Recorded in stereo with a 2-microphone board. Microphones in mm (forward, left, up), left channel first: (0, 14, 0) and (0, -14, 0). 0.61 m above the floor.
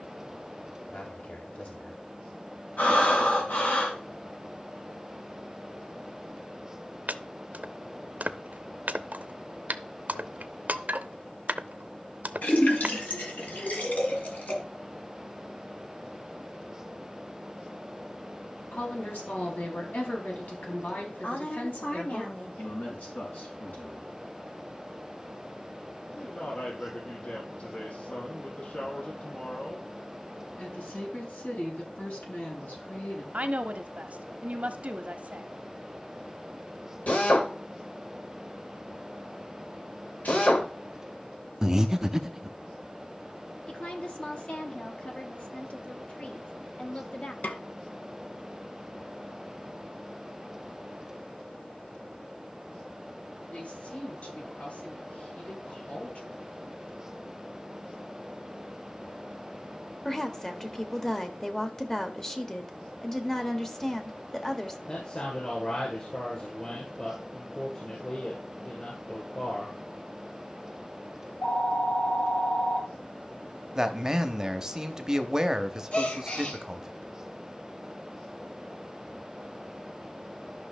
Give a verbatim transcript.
I don't care. It doesn't matter. Hollanders all, they were ever ready to combine for the defense of their home. Immense fuss went on. We thought I'd better do damp today's sun with the showers of tomorrow. At the sacred city, the first man was created. I know what is best, and you must do as I say. He climbed a small sandhill covered with stunted little trees and looked about. They seemed to be crossing a heated cauldron. Perhaps after people died, they walked about as she did, and did not understand that others... That sounded all right as far as it went, but unfortunately it did not go far. That man there seemed to be aware of his host's difficulty.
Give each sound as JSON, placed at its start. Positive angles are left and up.
{"t": 0.9, "sound": "a man speaking", "side_deg": 70, "distance_m": 2.0}
{"t": 2.8, "sound": "breathing", "side_deg": 75, "distance_m": 2.5}
{"t": 7.1, "sound": "chopping", "side_deg": -60, "distance_m": 0.5}
{"t": 12.4, "sound": "a splash", "side_deg": 65, "distance_m": 1.9}
{"t": 18.7, "sound": "a woman speaking", "side_deg": 80, "distance_m": 4.0}
{"t": 21.2, "sound": "a woman speaking", "side_deg": 55, "distance_m": 1.9}
{"t": 22.6, "sound": "a man speaking", "side_deg": 65, "distance_m": 5.0}
{"t": 26.2, "sound": "a man speaking", "side_deg": 50, "distance_m": 7.0}
{"t": 30.6, "sound": "a woman speaking", "side_deg": 75, "distance_m": 6.5}
{"t": 33.3, "sound": "a woman speaking", "side_deg": -55, "distance_m": 0.9}
{"t": 37.1, "sound": "a drill", "side_deg": 70, "distance_m": 2.5}
{"t": 41.6, "sound": "breathing", "side_deg": -20, "distance_m": 0.8}
{"t": 43.7, "sound": "a woman speaking", "side_deg": 45, "distance_m": 1.4}
{"t": 47.4, "sound": "a snare drum", "side_deg": 60, "distance_m": 0.9}
{"t": 53.5, "sound": "a woman speaking", "side_deg": 55, "distance_m": 7.0}
{"t": 60.0, "sound": "a woman speaking", "side_deg": 15, "distance_m": 1.1}
{"t": 64.9, "sound": "a man speaking", "side_deg": 35, "distance_m": 2.5}
{"t": 71.2, "sound": "a phone ringing", "side_deg": 80, "distance_m": 2.5}
{"t": 73.8, "sound": "a man speaking", "side_deg": -20, "distance_m": 0.8}
{"t": 75.9, "sound": "a gasp", "side_deg": 60, "distance_m": 3.0}